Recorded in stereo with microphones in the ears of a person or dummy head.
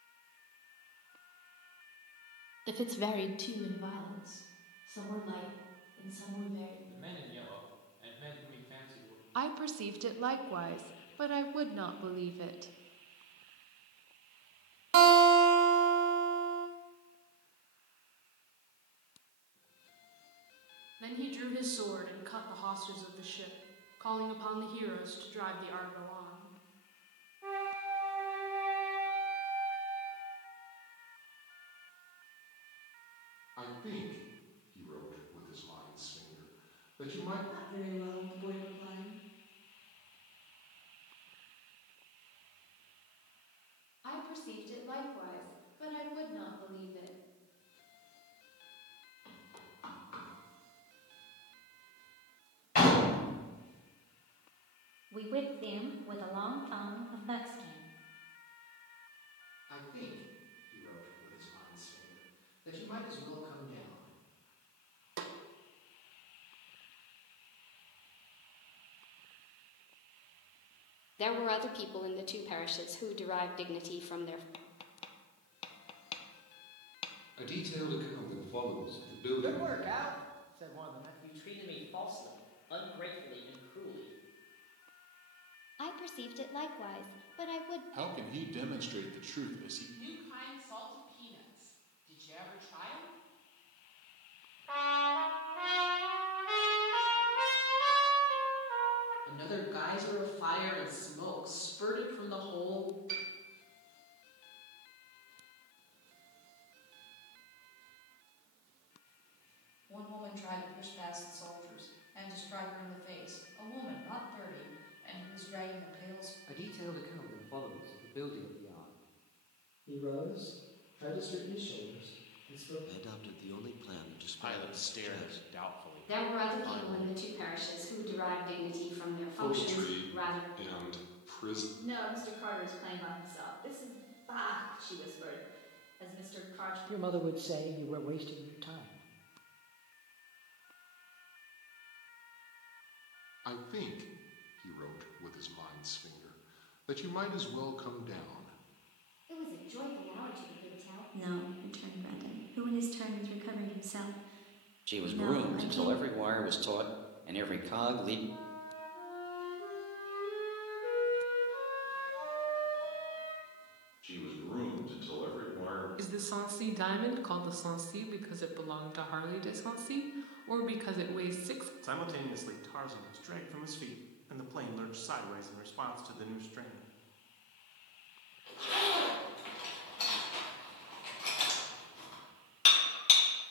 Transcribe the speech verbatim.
If it's varied too in violence, some were light and some were very. The men in yellow, and men whom he fancied would. I perceived it likewise, but I would not believe it. Then he drew his sword and cut the hawsers of the ship, calling upon the heroes to drive the Argo on. I think, he wrote with his mind's finger, that you might... Not very well, the boy replied. I perceived it likewise, but I would not believe it. We whipped them with a long tongue of buckskin. I think, he wrote with his mind's finger, that you might as well come down. There were other people in the two parishes who derived dignity from their... A detailed account that follows the building... Good work, Al, said one of them. You treated me falsely, ungratefully, and cruelly. I perceived it likewise, but I would... How can he demonstrate the truth as he... New kind salted peanuts. Did you ever try them? Another geyser of fire and smoke spurted from the hole. One woman tried to push past the soldiers and to strike her in the face. A woman, not thirty, and who was dragging a pails. A detailed account that follows of the building of the ark. He rose, tried to straighten his shoulders, and spoke. I adopted the only plan to spy Pilate stared doubtfully. There were other people in the two parishes who derived dignity from their functions poultry rather and prison. No, Mister Carter's playing by himself. This is bah, she whispered, as Mister Carter. Your mother would say you were wasting your time. I think, he wrote with his mind's finger, that you might as well come down. It was a joyful hour to the hotel. No, returned Brandon, who in his turn was recovering himself. She was no, groomed until every wire was taut and every cog leaped. She was groomed until every wire... Is the Sancy diamond called the Sancy because it belonged to Harley de Sancy, or because it weighs six... Simultaneously, Tarzan was dragged from his feet, and the plane lurched sideways in response to the new strain.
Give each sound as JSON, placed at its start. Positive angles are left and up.
{"t": 2.7, "sound": "a woman speaking", "side_deg": -35, "distance_m": 0.5}
{"t": 6.9, "sound": "a man speaking", "side_deg": -15, "distance_m": 1.7}
{"t": 9.3, "sound": "a woman speaking", "side_deg": -75, "distance_m": 0.5}
{"t": 14.9, "sound": "a guitar", "side_deg": -60, "distance_m": 0.8}
{"t": 21.0, "sound": "a woman speaking", "side_deg": -55, "distance_m": 0.7}
{"t": 27.4, "sound": "a flute", "side_deg": -5, "distance_m": 0.8}
{"t": 33.6, "sound": "a man speaking", "side_deg": 20, "distance_m": 1.5}
{"t": 37.5, "sound": "a woman speaking", "side_deg": 85, "distance_m": 3.0}
{"t": 44.0, "sound": "a woman speaking", "side_deg": 55, "distance_m": 2.5}
{"t": 49.2, "sound": "knocking", "side_deg": 60, "distance_m": 3.0}
{"t": 52.8, "sound": "a door slam", "side_deg": 50, "distance_m": 3.0}
{"t": 55.1, "sound": "a woman speaking", "side_deg": -30, "distance_m": 0.9}
{"t": 59.7, "sound": "a man speaking", "side_deg": 65, "distance_m": 3.0}
{"t": 65.2, "sound": "a snare drum", "side_deg": -55, "distance_m": 0.5}
{"t": 71.2, "sound": "a woman speaking", "side_deg": 30, "distance_m": 0.5}
{"t": 74.5, "sound": "tapping", "side_deg": 30, "distance_m": 0.6}
{"t": 77.4, "sound": "a man speaking", "side_deg": 50, "distance_m": 1.6}
{"t": 79.4, "sound": "a man speaking", "side_deg": -25, "distance_m": 0.6}
{"t": 81.2, "sound": "a man speaking", "side_deg": 45, "distance_m": 0.8}
{"t": 85.8, "sound": "a woman speaking", "side_deg": 35, "distance_m": 0.7}
{"t": 87.9, "sound": "a man speaking", "side_deg": -35, "distance_m": 0.5}
{"t": 90.0, "sound": "a woman speaking", "side_deg": 10, "distance_m": 3.0}
{"t": 94.7, "sound": "a trumpet", "side_deg": 0, "distance_m": 2.5}
{"t": 99.3, "sound": "a woman speaking", "side_deg": 70, "distance_m": 1.8}
{"t": 103.1, "sound": "a piano", "side_deg": -50, "distance_m": 1.8}
{"t": 109.9, "sound": "a woman speaking", "side_deg": 15, "distance_m": 2.5}
{"t": 116.5, "sound": "a man speaking", "side_deg": 15, "distance_m": 0.8}
{"t": 119.9, "sound": "a man speaking", "side_deg": 70, "distance_m": 2.5}
{"t": 122.9, "sound": "a man speaking", "side_deg": 85, "distance_m": 0.6}
{"t": 124.4, "sound": "a man speaking", "side_deg": 45, "distance_m": 0.8}
{"t": 126.1, "sound": "a woman speaking", "side_deg": 70, "distance_m": 1.8}
{"t": 129.4, "sound": "a man speaking", "side_deg": 55, "distance_m": 1.1}
{"t": 131.7, "sound": "a woman speaking", "side_deg": -20, "distance_m": 1.4}
{"t": 136.9, "sound": "a man speaking", "side_deg": -25, "distance_m": 0.5}
{"t": 143.4, "sound": "a man speaking", "side_deg": 70, "distance_m": 0.7}
{"t": 149.3, "sound": "a woman speaking", "side_deg": 50, "distance_m": 2.0}
{"t": 151.1, "sound": "a woman speaking", "side_deg": -70, "distance_m": 0.9}
{"t": 154.9, "sound": "a man speaking", "side_deg": -40, "distance_m": 0.5}
{"t": 158.3, "sound": "a flute", "side_deg": 30, "distance_m": 1.9}
{"t": 164.0, "sound": "a man speaking", "side_deg": 80, "distance_m": 3.0}
{"t": 166.0, "sound": "a woman speaking", "side_deg": -60, "distance_m": 0.6}
{"t": 171.8, "sound": "a man speaking", "side_deg": -65, "distance_m": 0.7}
{"t": 178.5, "sound": "a zipper", "side_deg": 55, "distance_m": 3.5}
{"t": 181.4, "sound": "dishes clattering", "side_deg": 35, "distance_m": 0.9}